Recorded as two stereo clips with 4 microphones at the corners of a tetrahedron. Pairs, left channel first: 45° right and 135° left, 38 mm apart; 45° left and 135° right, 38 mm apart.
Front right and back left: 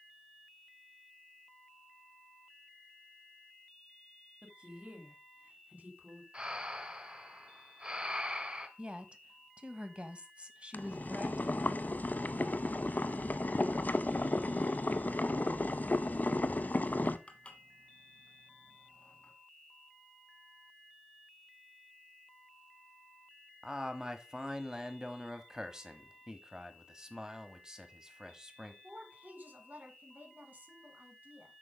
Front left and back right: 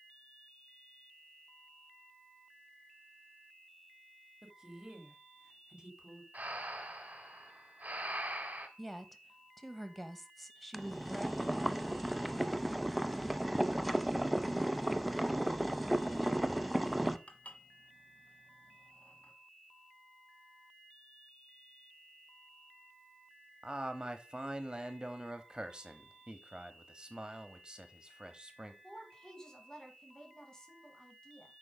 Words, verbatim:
Looky here, and he pulled. Yet, to her guests, she was bright. Ah, my fine landowner of Curson, he cried with a smile which set his fresh spring. Four pages of letter conveyed not a single idea.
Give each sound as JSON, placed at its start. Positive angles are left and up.
{"t": 4.4, "sound": "a woman speaking", "azimuth_deg": 165, "distance_m": 1.6}
{"t": 6.3, "sound": "breathing", "azimuth_deg": -165, "distance_m": 1.3}
{"t": 8.8, "sound": "a woman speaking", "azimuth_deg": 125, "distance_m": 1.0}
{"t": 10.7, "sound": "boiling", "azimuth_deg": -45, "distance_m": 0.6}
{"t": 17.3, "sound": "dishes clattering", "azimuth_deg": 5, "distance_m": 1.2}
{"t": 23.6, "sound": "a man speaking", "azimuth_deg": -170, "distance_m": 1.1}
{"t": 28.8, "sound": "a woman speaking", "azimuth_deg": 115, "distance_m": 2.5}